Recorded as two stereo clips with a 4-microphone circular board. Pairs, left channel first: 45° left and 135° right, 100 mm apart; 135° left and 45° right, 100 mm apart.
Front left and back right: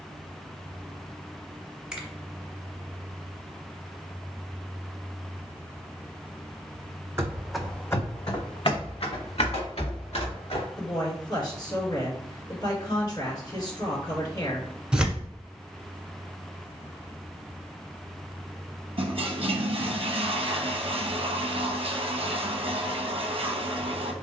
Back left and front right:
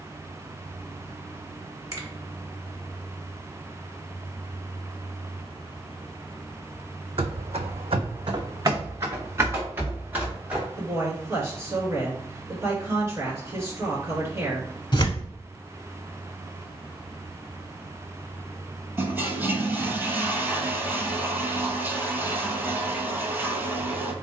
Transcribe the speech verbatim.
The boy flushed so red that by contrast his straw-colored hair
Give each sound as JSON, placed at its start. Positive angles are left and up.
{"t": 1.9, "sound": "a finger snap", "azimuth_deg": -60, "distance_m": 1.6}
{"t": 7.2, "sound": "running footsteps", "azimuth_deg": -70, "distance_m": 0.6}
{"t": 10.8, "sound": "a man speaking", "azimuth_deg": 10, "distance_m": 1.9}
{"t": 14.9, "sound": "tearing paper", "azimuth_deg": 145, "distance_m": 0.9}
{"t": 19.0, "sound": "a toilet flushing", "azimuth_deg": -115, "distance_m": 0.7}